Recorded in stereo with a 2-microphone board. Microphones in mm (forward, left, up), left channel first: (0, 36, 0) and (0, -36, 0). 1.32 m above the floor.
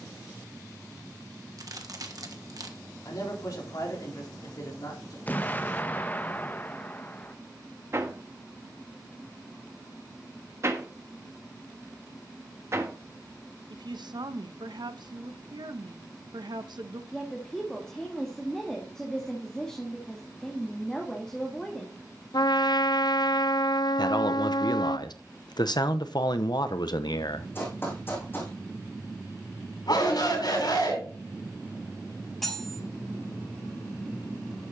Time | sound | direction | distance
1.6 | a crack | 55° right (ahead or behind) | 1.6 m
3.0 | a man speaking | 60° left (ahead or behind) | 4 m
5.3 | an explosion | 25° left (ahead or behind) | 0.6 m
7.9 | hammering | 40° right (ahead or behind) | 1.5 m
13.7 | a woman speaking | 80° right | 1.1 m
17.1 | a woman speaking | 10° left (ahead or behind) | 1.9 m
22.3 | a trumpet | 75° left (ahead or behind) | 0.5 m
24.0 | a man speaking | 75° left (ahead or behind) | 0.9 m
27.6 | running footsteps | 30° left (ahead or behind) | 4 m
29.9 | a shout | 70° left (ahead or behind) | 5.5 m
32.4 | cutlery clinking | centre (ahead or behind) | 3.5 m